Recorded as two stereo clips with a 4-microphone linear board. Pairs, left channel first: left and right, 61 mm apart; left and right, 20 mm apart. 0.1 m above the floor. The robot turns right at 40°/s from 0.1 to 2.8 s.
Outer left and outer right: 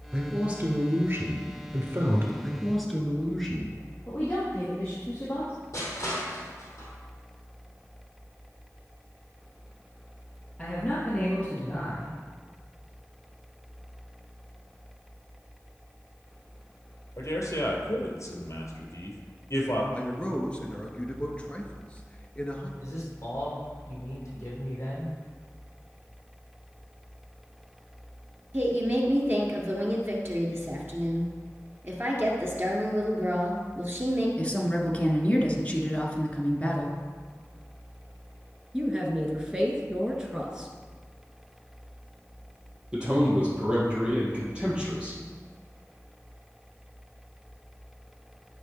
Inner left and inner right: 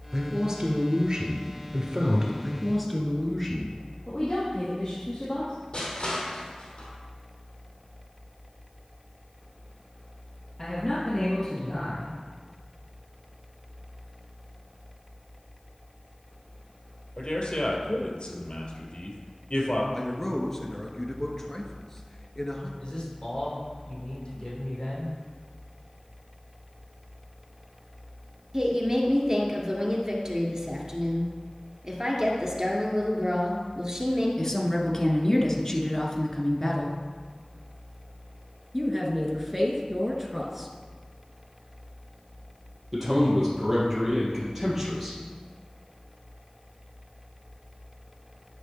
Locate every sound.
0.1 s a man speaking: 160° right, 1.8 m; by 2.3 s 70° right, 1.8 m
2.4 s a man speaking: 5° left (ahead or behind), 1.4 m; by 3.8 s centre (ahead or behind), 1.4 m
4.1 s a woman speaking: 30° left (ahead or behind), 3 m
5.7 s crushing: 50° left (ahead or behind), 3 m
10.6 s a man speaking: 15° left (ahead or behind), 2.5 m
17.2 s a man speaking: 50° left (ahead or behind), 2.0 m
19.9 s a man speaking: 15° left (ahead or behind), 1.3 m
22.8 s a man speaking: 50° left (ahead or behind), 3.5 m
28.5 s a woman speaking: 35° right (ahead or behind), 1.7 m
34.4 s a woman speaking: 20° left (ahead or behind), 1.3 m
38.7 s a woman speaking: 15° right (ahead or behind), 1.2 m
42.9 s a man speaking: 15° right (ahead or behind), 3 m